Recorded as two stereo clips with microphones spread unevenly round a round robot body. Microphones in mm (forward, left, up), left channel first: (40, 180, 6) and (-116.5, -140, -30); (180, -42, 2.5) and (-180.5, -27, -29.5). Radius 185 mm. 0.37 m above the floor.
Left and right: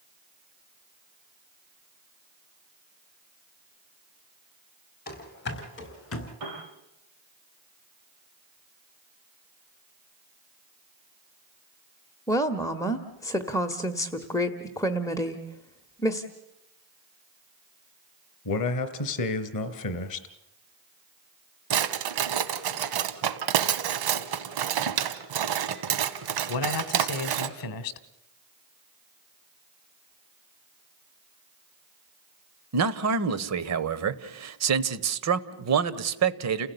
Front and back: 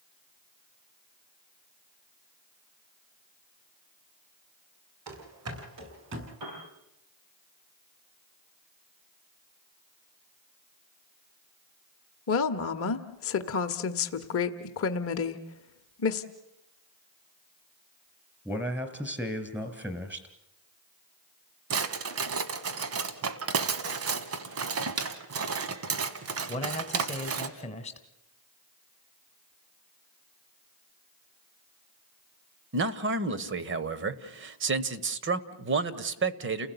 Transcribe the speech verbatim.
Well, Mamma, said Constance with great equanimity, Miss... What I have to say is not finished. What I have to say is not finished. Not harmlessly, however, since it struck one of the spectators.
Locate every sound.
5.1 s running footsteps: 130° left, 5 m; by 6.3 s 115° left, 5.5 m
6.4 s a piano: 150° right, 9 m
12.3 s a woman speaking: 20° right, 0.9 m
18.4 s a man speaking: 95° left, 2 m
21.7 s a drawer: 135° right, 1.4 m
26.5 s a man speaking: 70° left, 1.3 m
32.7 s a man speaking: 140° right, 1.2 m